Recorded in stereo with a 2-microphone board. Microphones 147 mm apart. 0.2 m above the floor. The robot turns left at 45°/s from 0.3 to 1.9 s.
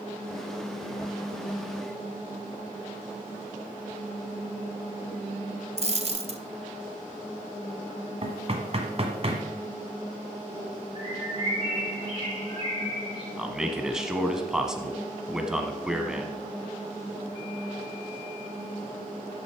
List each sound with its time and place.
5.8 s a dropped coin: 45° right (ahead or behind), 0.6 m
8.2 s knocking: 45° right (ahead or behind), 1.5 m
10.9 s a bird: 45° right (ahead or behind), 4.5 m
13.4 s a man speaking: 5° right (ahead or behind), 1.3 m